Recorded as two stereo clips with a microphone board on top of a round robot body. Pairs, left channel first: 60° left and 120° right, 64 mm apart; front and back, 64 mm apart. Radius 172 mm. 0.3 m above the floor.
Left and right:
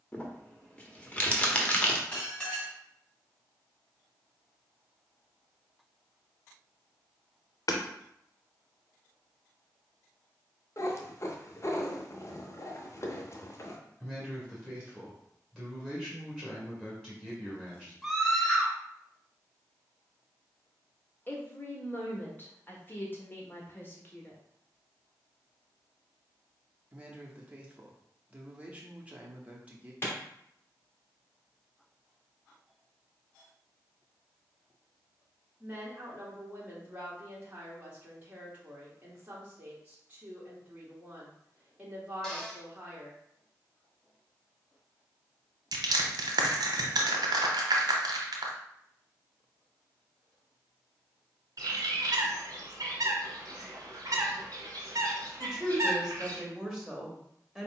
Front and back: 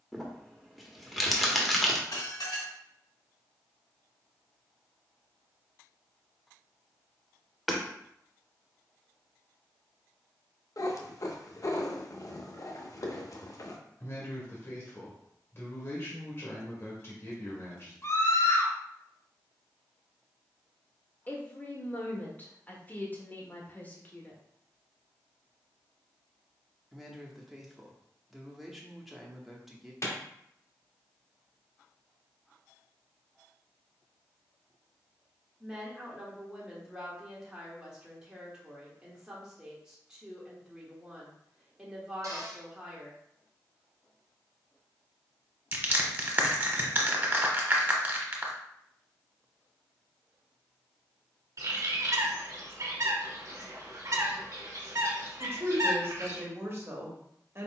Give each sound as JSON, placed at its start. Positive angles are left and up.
{"t": 0.1, "sound": "crumpling", "azimuth_deg": 90, "distance_m": 1.2}
{"t": 2.1, "sound": "dishes clattering", "azimuth_deg": -5, "distance_m": 2.0}
{"t": 7.7, "sound": "hammering", "azimuth_deg": 95, "distance_m": 0.6}
{"t": 10.8, "sound": "a cat meowing", "azimuth_deg": 20, "distance_m": 0.8}
{"t": 14.0, "sound": "a man speaking", "azimuth_deg": -15, "distance_m": 1.6}
{"t": 18.0, "sound": "a scream", "azimuth_deg": -25, "distance_m": 1.5}
{"t": 21.3, "sound": "a woman speaking", "azimuth_deg": 35, "distance_m": 1.5}
{"t": 26.9, "sound": "a man speaking", "azimuth_deg": -95, "distance_m": 1.1}
{"t": 30.0, "sound": "a clap", "azimuth_deg": 15, "distance_m": 1.7}
{"t": 35.6, "sound": "a woman speaking", "azimuth_deg": -130, "distance_m": 1.5}
{"t": 42.2, "sound": "a cupboard door", "azimuth_deg": 140, "distance_m": 0.9}
{"t": 45.7, "sound": "crushing", "azimuth_deg": -120, "distance_m": 0.8}
{"t": 51.6, "sound": "a bird", "azimuth_deg": -150, "distance_m": 1.5}
{"t": 55.4, "sound": "a woman speaking", "azimuth_deg": 165, "distance_m": 1.7}